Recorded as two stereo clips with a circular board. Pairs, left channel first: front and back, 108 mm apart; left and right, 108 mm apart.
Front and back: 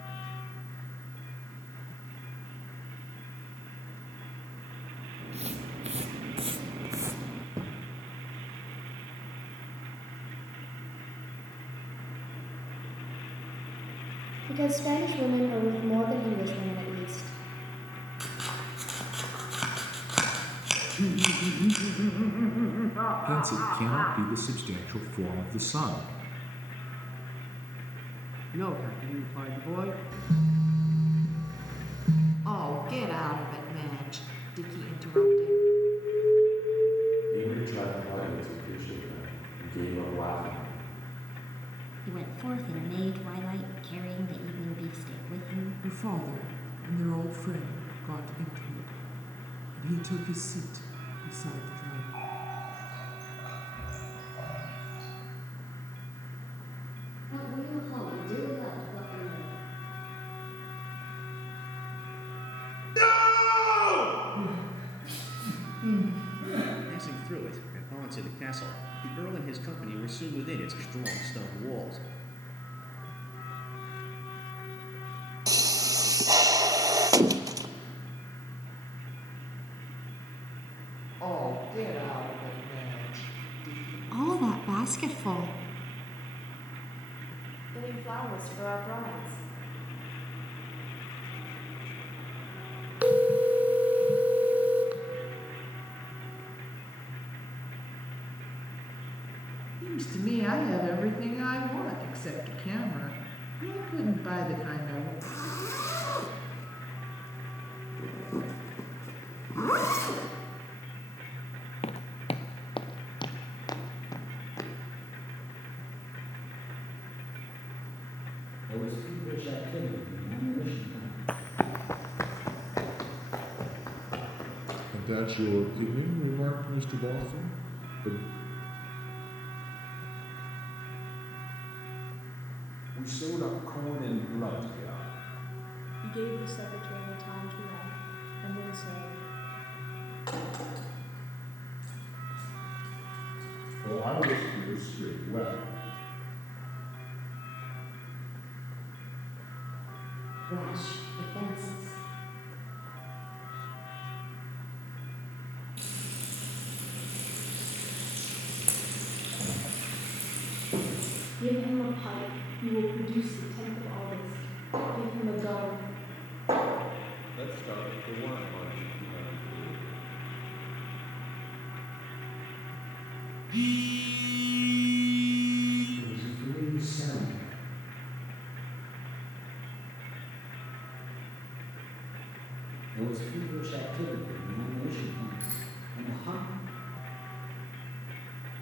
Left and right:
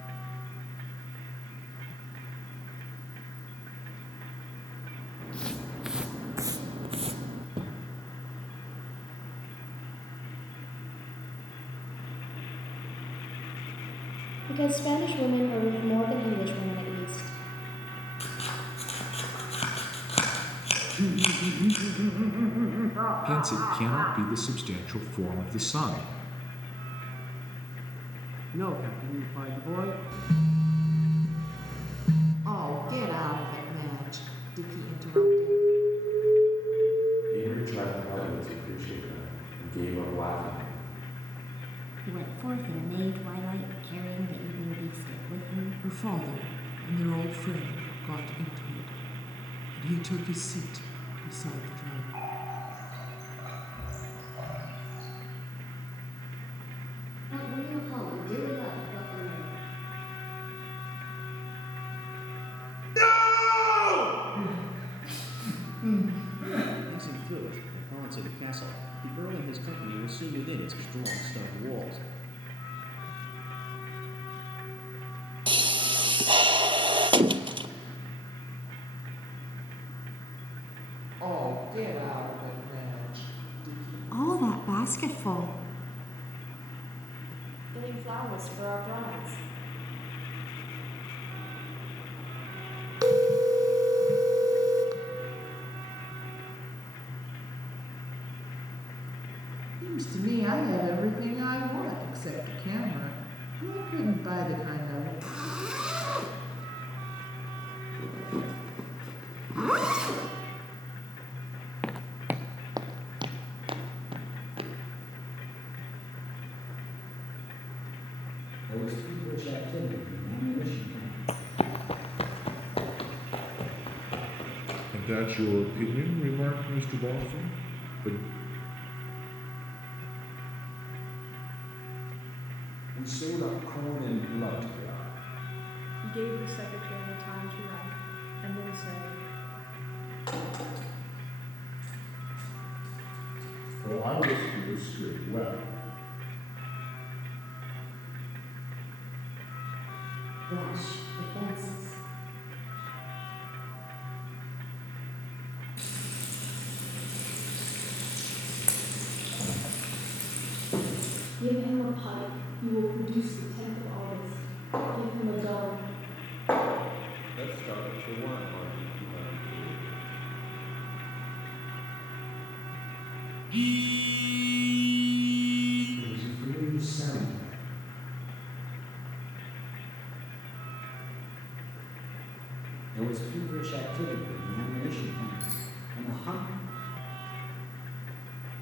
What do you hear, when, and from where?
5.2 s footsteps: 165° left, 1.3 m; by 7.5 s 95° right, 0.9 m
7.5 s a thud: 120° right, 2 m
14.5 s a woman speaking: 130° left, 3 m
18.2 s scissors: 95° left, 2.5 m
20.8 s laughter: 55° right, 1.3 m
23.2 s a man speaking: 170° right, 1.1 m
28.5 s a man speaking: 115° right, 1.1 m
30.1 s a phone buzzing: 175° left, 1.6 m
32.5 s a woman speaking: 100° right, 1.8 m
35.2 s an alarm: 50° right, 2.5 m
37.3 s a man speaking: 30° left, 10 m
42.1 s a woman speaking: 110° right, 1.6 m
45.8 s a woman speaking: straight behind, 1.3 m
52.1 s a running tap: 40° right, 7 m
57.3 s a woman speaking: 15° left, 8.5 m
63.0 s a scream: 40° left, 3 m
64.3 s crying: 170° right, 8 m
66.9 s a man speaking: 90° right, 2 m
71.0 s a clink: 105° left, 4.5 m
75.5 s a pop: 125° right, 0.5 m
81.2 s a woman speaking: 60° right, 6 m
84.1 s a woman speaking: 100° left, 1.0 m
87.7 s a woman speaking: 75° right, 4.5 m
93.0 s a phone ringing: 115° right, 1.0 m
99.8 s a woman speaking: 80° right, 2.0 m
105.2 s a zipper: 15° right, 1.5 m
111.8 s footsteps: 10° left, 0.6 m; by 114.7 s 60° right, 1.9 m
118.7 s a man speaking: 65° left, 6.5 m
121.3 s running footsteps: 80° left, 0.6 m; by 124.8 s 60° left, 5 m
124.9 s a man speaking: 160° right, 2 m
127.2 s a whoosh: 140° left, 0.9 m
132.9 s a man speaking: 70° left, 6 m
136.0 s a woman speaking: 15° right, 1.9 m
140.3 s a crack: 45° left, 7.5 m
143.8 s a man speaking: 50° left, 8.5 m
150.5 s a woman speaking: 100° right, 5 m
155.8 s frying: 155° left, 3.5 m
161.4 s a woman speaking: 100° right, 4.5 m
164.7 s a clink: 160° left, 5 m
167.3 s a man speaking: 45° left, 3.5 m
173.5 s a phone buzzing: 125° right, 3 m
176.0 s a man speaking: 30° right, 6.5 m
182.9 s a man speaking: straight behind, 7 m
185.4 s a bicycle bell: 70° left, 4.5 m